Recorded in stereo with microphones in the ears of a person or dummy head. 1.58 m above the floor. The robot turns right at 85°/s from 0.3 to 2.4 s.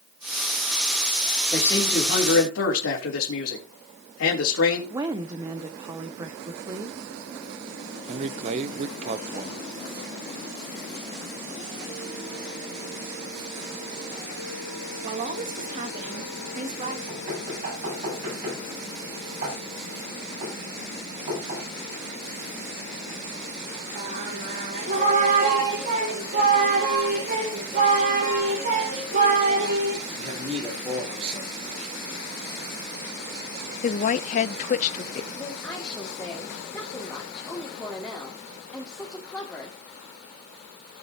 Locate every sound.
1.5 s a man speaking: 5° left, 3 m; by 4.8 s 80° left, 3 m
4.9 s a woman speaking: 25° right (ahead or behind), 0.6 m
8.1 s a man speaking: 35° right (ahead or behind), 0.6 m
15.0 s a woman speaking: 45° right (ahead or behind), 1.4 m
17.1 s knocking: 45° right (ahead or behind), 9.5 m
23.9 s singing: 55° right (ahead or behind), 3 m
30.2 s a man speaking: 30° right (ahead or behind), 3.5 m
33.8 s a woman speaking: 45° left (ahead or behind), 0.5 m
35.3 s a woman speaking: 10° left (ahead or behind), 2 m